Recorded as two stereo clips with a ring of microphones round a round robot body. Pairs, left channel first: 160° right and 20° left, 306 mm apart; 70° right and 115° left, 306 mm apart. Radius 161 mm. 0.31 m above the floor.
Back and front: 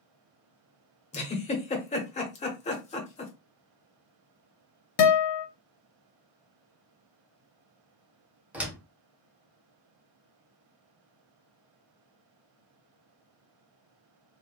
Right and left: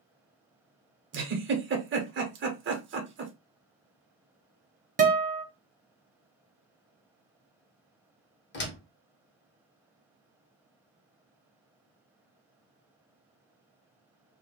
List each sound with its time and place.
1.1 s a giggle: 145° left, 0.9 m
5.0 s a guitar: straight behind, 0.7 m
8.5 s a door slam: 60° right, 0.9 m